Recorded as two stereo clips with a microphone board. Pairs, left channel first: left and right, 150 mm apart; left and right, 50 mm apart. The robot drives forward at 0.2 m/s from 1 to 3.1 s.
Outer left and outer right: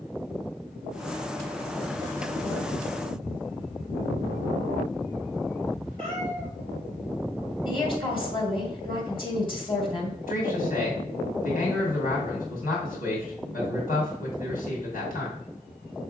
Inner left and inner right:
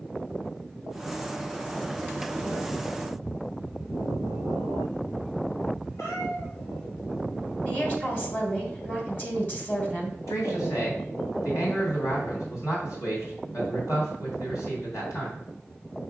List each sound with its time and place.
6.0 s a cat meowing: 60° left (ahead or behind), 3 m
7.7 s a woman speaking: 35° left (ahead or behind), 1.9 m
10.3 s a man speaking: 70° left (ahead or behind), 2.5 m